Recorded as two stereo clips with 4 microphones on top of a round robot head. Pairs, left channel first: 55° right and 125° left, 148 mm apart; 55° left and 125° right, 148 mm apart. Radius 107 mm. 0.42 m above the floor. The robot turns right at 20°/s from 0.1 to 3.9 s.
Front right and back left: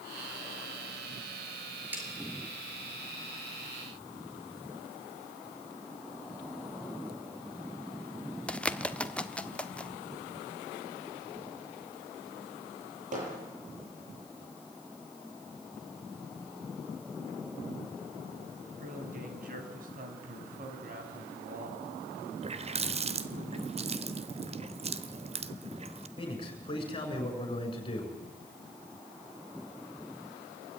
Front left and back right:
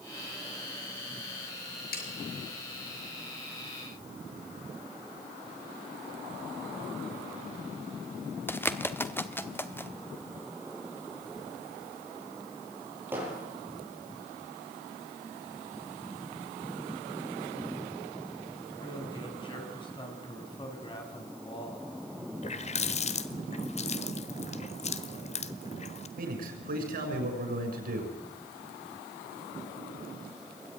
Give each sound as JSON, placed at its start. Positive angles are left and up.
{"t": 1.9, "sound": "a snare drum", "azimuth_deg": 45, "distance_m": 5.5}
{"t": 8.5, "sound": "a bird", "azimuth_deg": 15, "distance_m": 1.4}
{"t": 13.1, "sound": "hammering", "azimuth_deg": 160, "distance_m": 9.0}
{"t": 18.8, "sound": "a man speaking", "azimuth_deg": 110, "distance_m": 4.5}
{"t": 22.4, "sound": "a running tap", "azimuth_deg": 90, "distance_m": 1.3}
{"t": 26.2, "sound": "a man speaking", "azimuth_deg": -110, "distance_m": 6.5}